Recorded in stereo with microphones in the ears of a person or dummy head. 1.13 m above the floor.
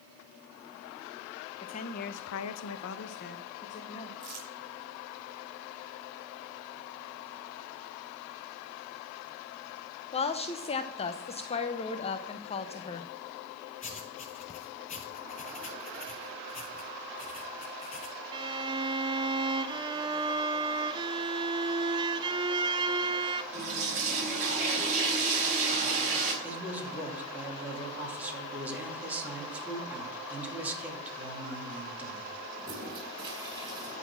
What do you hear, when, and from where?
1.6 s a woman speaking: 35° left (ahead or behind), 0.8 m
4.2 s crumpling: 5° right (ahead or behind), 5 m
10.1 s a woman speaking: 30° left (ahead or behind), 0.8 m
13.8 s writing: 35° left (ahead or behind), 0.5 m
18.3 s a violin: 25° right (ahead or behind), 0.5 m
23.5 s a toilet flushing: 40° right (ahead or behind), 3.5 m
26.4 s a man speaking: 5° right (ahead or behind), 2.5 m
32.6 s a toilet flushing: 20° right (ahead or behind), 4.5 m